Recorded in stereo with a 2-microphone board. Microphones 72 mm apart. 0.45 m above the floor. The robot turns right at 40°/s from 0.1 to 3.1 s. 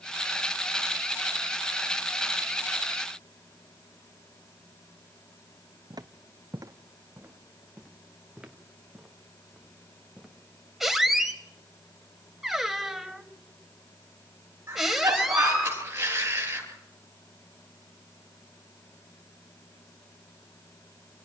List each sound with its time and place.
5.9 s footsteps: 60° right (ahead or behind), 0.9 m; by 10.3 s 5° right (ahead or behind), 4.5 m
10.8 s a squeak: 5° right (ahead or behind), 1.3 m
14.7 s a cough: 30° right (ahead or behind), 10 m